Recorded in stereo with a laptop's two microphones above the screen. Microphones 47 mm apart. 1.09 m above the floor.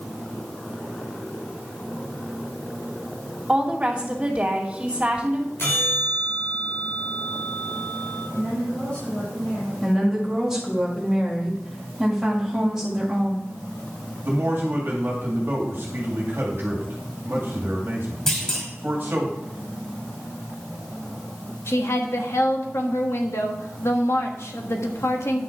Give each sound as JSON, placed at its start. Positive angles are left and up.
{"t": 3.5, "sound": "a woman speaking", "side_deg": -25, "distance_m": 2.5}
{"t": 5.6, "sound": "a bell", "side_deg": 65, "distance_m": 3.0}
{"t": 8.3, "sound": "a woman speaking", "side_deg": 30, "distance_m": 3.5}
{"t": 9.8, "sound": "a woman speaking", "side_deg": -10, "distance_m": 1.8}
{"t": 14.2, "sound": "a man speaking", "side_deg": -55, "distance_m": 2.5}
{"t": 18.3, "sound": "a clunk", "side_deg": 10, "distance_m": 3.0}
{"t": 21.7, "sound": "a woman speaking", "side_deg": 80, "distance_m": 1.4}